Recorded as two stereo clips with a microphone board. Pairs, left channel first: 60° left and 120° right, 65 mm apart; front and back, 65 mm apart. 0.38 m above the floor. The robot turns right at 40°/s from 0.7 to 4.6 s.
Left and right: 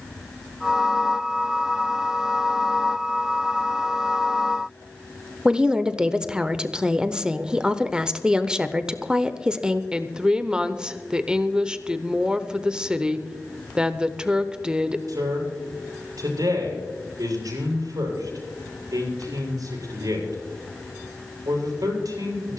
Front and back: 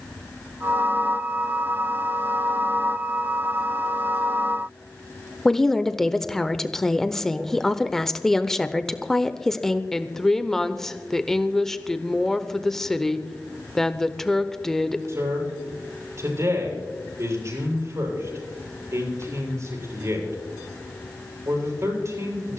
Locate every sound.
5.5 s a woman speaking: 80° right, 0.8 m
9.9 s a woman speaking: 80° right, 0.8 m
15.1 s a man speaking: 140° right, 7 m